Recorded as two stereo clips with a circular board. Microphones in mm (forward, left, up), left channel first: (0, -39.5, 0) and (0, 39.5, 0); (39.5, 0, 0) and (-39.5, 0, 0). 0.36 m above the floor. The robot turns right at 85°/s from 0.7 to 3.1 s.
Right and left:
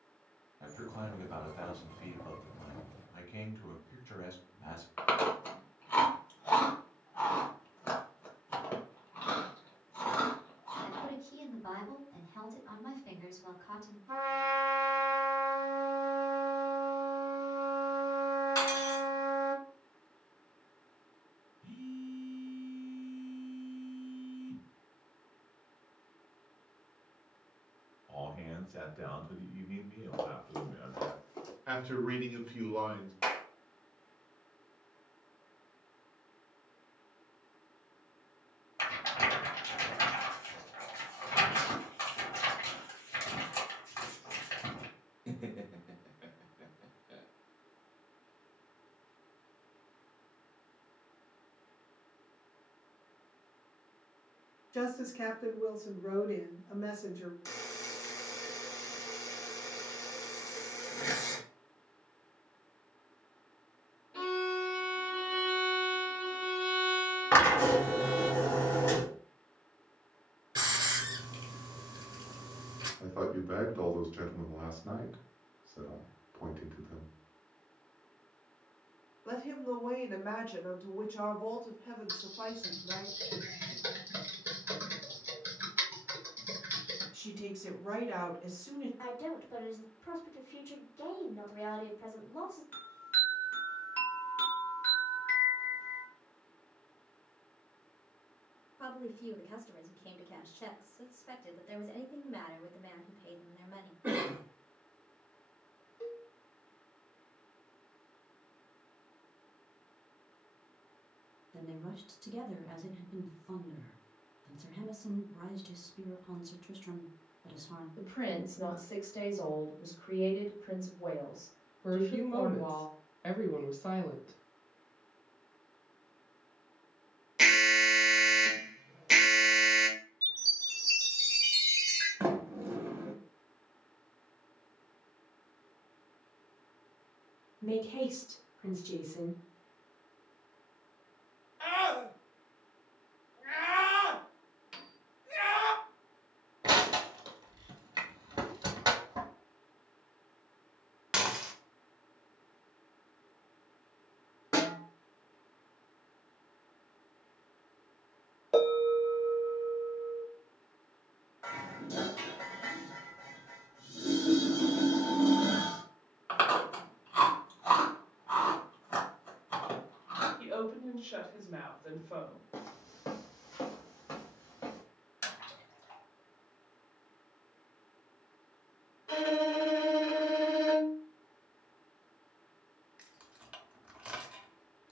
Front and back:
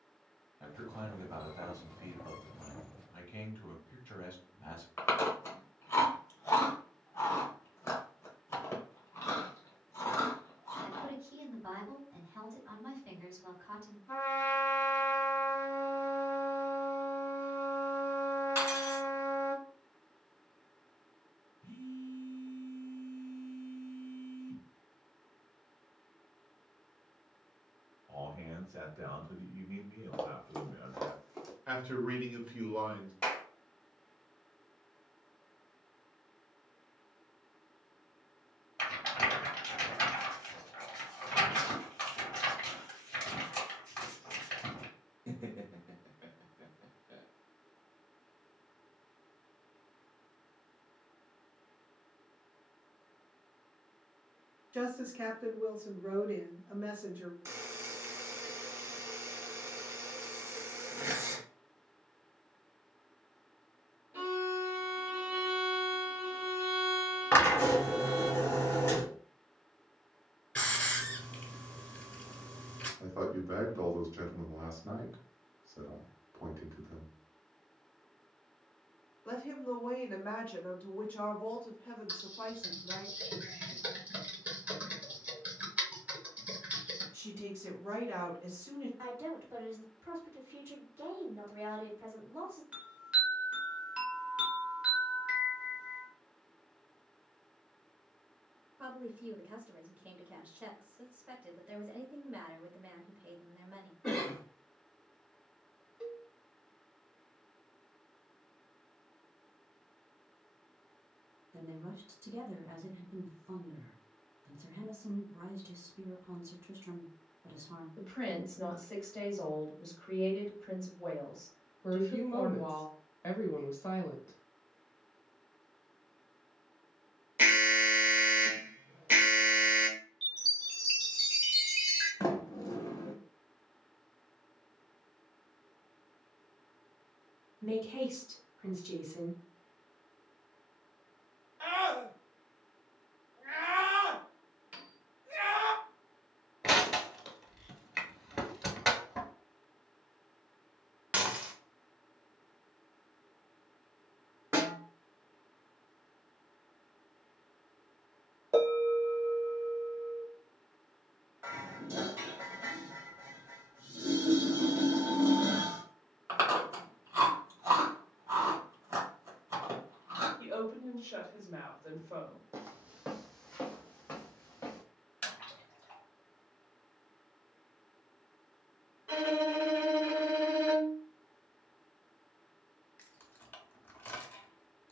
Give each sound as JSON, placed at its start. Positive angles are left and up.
{"t": 0.6, "sound": "a man speaking", "azimuth_deg": 85, "distance_m": 1.9}
{"t": 5.0, "sound": "chewing", "azimuth_deg": -40, "distance_m": 0.9}
{"t": 10.8, "sound": "a woman speaking", "azimuth_deg": -115, "distance_m": 2.0}
{"t": 14.1, "sound": "a trumpet", "azimuth_deg": 55, "distance_m": 0.6}
{"t": 18.6, "sound": "cutlery clinking", "azimuth_deg": -125, "distance_m": 1.7}
{"t": 21.6, "sound": "a phone buzzing", "azimuth_deg": 30, "distance_m": 0.8}
{"t": 28.1, "sound": "a man speaking", "azimuth_deg": -170, "distance_m": 1.5}
{"t": 30.1, "sound": "running footsteps", "azimuth_deg": -70, "distance_m": 0.7}
{"t": 31.7, "sound": "a man speaking", "azimuth_deg": 135, "distance_m": 0.9}
{"t": 33.2, "sound": "a clap", "azimuth_deg": -40, "distance_m": 0.9}
{"t": 38.8, "sound": "a rattle", "azimuth_deg": -70, "distance_m": 2.0}
{"t": 45.3, "sound": "laughter", "azimuth_deg": 160, "distance_m": 1.2}
{"t": 54.7, "sound": "a woman speaking", "azimuth_deg": -120, "distance_m": 1.3}
{"t": 57.5, "sound": "a buzzer", "azimuth_deg": -130, "distance_m": 0.7}
{"t": 64.1, "sound": "a violin", "azimuth_deg": -150, "distance_m": 1.5}
{"t": 67.3, "sound": "a drill", "azimuth_deg": -45, "distance_m": 1.7}
{"t": 70.5, "sound": "a hiss", "azimuth_deg": 70, "distance_m": 1.0}
{"t": 73.0, "sound": "a man speaking", "azimuth_deg": 155, "distance_m": 1.4}
{"t": 79.2, "sound": "a woman speaking", "azimuth_deg": -50, "distance_m": 1.1}
{"t": 82.1, "sound": "typing on a keyboard", "azimuth_deg": 125, "distance_m": 0.9}
{"t": 87.1, "sound": "a woman speaking", "azimuth_deg": 160, "distance_m": 1.4}
{"t": 89.0, "sound": "a woman speaking", "azimuth_deg": -135, "distance_m": 1.9}
{"t": 92.7, "sound": "a chime", "azimuth_deg": -120, "distance_m": 1.0}
{"t": 98.8, "sound": "a woman speaking", "azimuth_deg": -130, "distance_m": 0.9}
{"t": 104.0, "sound": "a cough", "azimuth_deg": 80, "distance_m": 1.2}
{"t": 106.0, "sound": "a cowbell", "azimuth_deg": -110, "distance_m": 0.7}
{"t": 111.5, "sound": "a woman speaking", "azimuth_deg": 175, "distance_m": 1.1}
{"t": 118.0, "sound": "a woman speaking", "azimuth_deg": -80, "distance_m": 1.6}
{"t": 121.8, "sound": "a woman speaking", "azimuth_deg": -25, "distance_m": 1.1}
{"t": 127.4, "sound": "an alarm", "azimuth_deg": 160, "distance_m": 0.6}
{"t": 130.2, "sound": "a chime", "azimuth_deg": -100, "distance_m": 1.8}
{"t": 132.2, "sound": "a sliding door", "azimuth_deg": 35, "distance_m": 0.7}
{"t": 137.6, "sound": "a woman speaking", "azimuth_deg": -95, "distance_m": 2.0}
{"t": 141.6, "sound": "a scream", "azimuth_deg": -140, "distance_m": 1.6}
{"t": 144.7, "sound": "a piano", "azimuth_deg": 160, "distance_m": 0.8}
{"t": 146.6, "sound": "crushing", "azimuth_deg": 90, "distance_m": 1.1}
{"t": 151.1, "sound": "dishes clattering", "azimuth_deg": 150, "distance_m": 0.7}
{"t": 154.5, "sound": "a snare drum", "azimuth_deg": -125, "distance_m": 1.6}
{"t": 158.5, "sound": "a bell", "azimuth_deg": 175, "distance_m": 0.8}
{"t": 161.4, "sound": "dishes clattering", "azimuth_deg": -130, "distance_m": 1.3}
{"t": 166.3, "sound": "chewing", "azimuth_deg": -145, "distance_m": 1.2}
{"t": 170.4, "sound": "a woman speaking", "azimuth_deg": 155, "distance_m": 1.8}
{"t": 172.5, "sound": "footsteps", "azimuth_deg": -140, "distance_m": 0.6}
{"t": 175.2, "sound": "a splash", "azimuth_deg": -65, "distance_m": 1.8}
{"t": 179.1, "sound": "a violin", "azimuth_deg": -125, "distance_m": 1.8}
{"t": 183.0, "sound": "keys jangling", "azimuth_deg": 30, "distance_m": 0.6}